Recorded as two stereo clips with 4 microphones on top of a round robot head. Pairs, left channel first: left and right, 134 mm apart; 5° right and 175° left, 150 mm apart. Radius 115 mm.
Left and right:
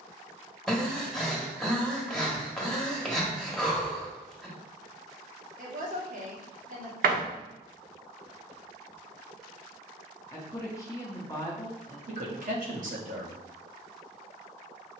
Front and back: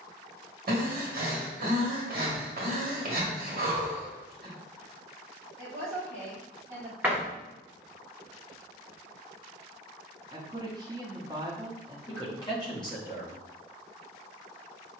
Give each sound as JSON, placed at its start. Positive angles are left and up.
{"t": 0.7, "sound": "breathing", "azimuth_deg": 175, "distance_m": 1.6}
{"t": 5.6, "sound": "a woman speaking", "azimuth_deg": -110, "distance_m": 1.9}
{"t": 7.0, "sound": "a door slam", "azimuth_deg": -105, "distance_m": 1.1}
{"t": 10.3, "sound": "a woman speaking", "azimuth_deg": 135, "distance_m": 0.9}
{"t": 12.1, "sound": "a man speaking", "azimuth_deg": -70, "distance_m": 1.3}